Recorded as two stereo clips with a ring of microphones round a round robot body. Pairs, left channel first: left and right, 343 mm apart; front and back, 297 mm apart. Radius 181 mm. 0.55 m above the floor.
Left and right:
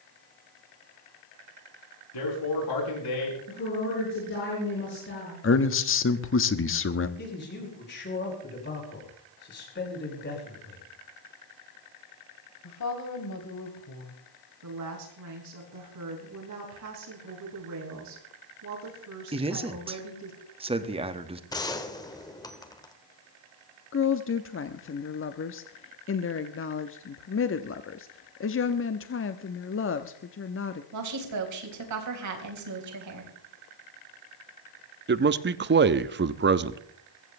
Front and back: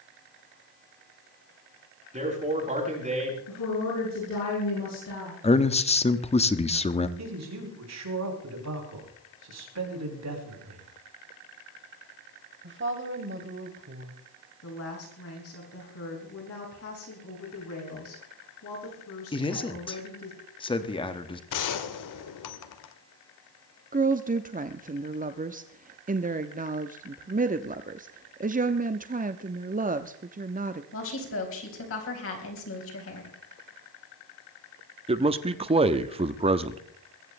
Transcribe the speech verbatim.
Earnest simplicity surrounds. It isn't, said the adder. Dis- Girls do triumph in their lovers, in their acknowledged and permitted lovers, as young men triumph in their loves, which are not. While she spoke, she took off her hat and smoothed her hair. It must be clay for the present.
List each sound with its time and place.
2.1 s a man speaking: 115° left, 6.5 m
3.5 s a woman speaking: 35° left, 8 m
5.4 s a man speaking: 60° left, 1.2 m
7.2 s a man speaking: 150° left, 5.5 m
12.6 s a woman speaking: 130° left, 3 m
14.6 s a woman speaking: 50° right, 5.5 m
19.3 s a man speaking: 45° right, 1.2 m
21.5 s a gunshot: 10° left, 1.5 m
23.9 s a woman speaking: 125° left, 0.9 m
30.9 s a woman speaking: 50° right, 3.5 m
35.1 s a man speaking: 120° right, 0.8 m